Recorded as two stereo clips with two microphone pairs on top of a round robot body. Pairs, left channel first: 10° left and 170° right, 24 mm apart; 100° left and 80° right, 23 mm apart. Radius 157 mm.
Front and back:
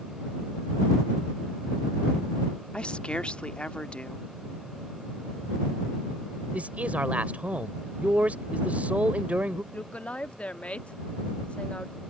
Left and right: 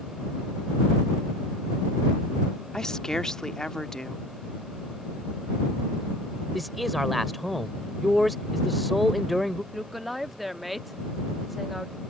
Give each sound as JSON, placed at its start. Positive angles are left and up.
{"t": 2.7, "sound": "a woman speaking", "azimuth_deg": 45}
{"t": 6.5, "sound": "a man speaking", "azimuth_deg": -165}
{"t": 9.7, "sound": "a woman speaking", "azimuth_deg": 10}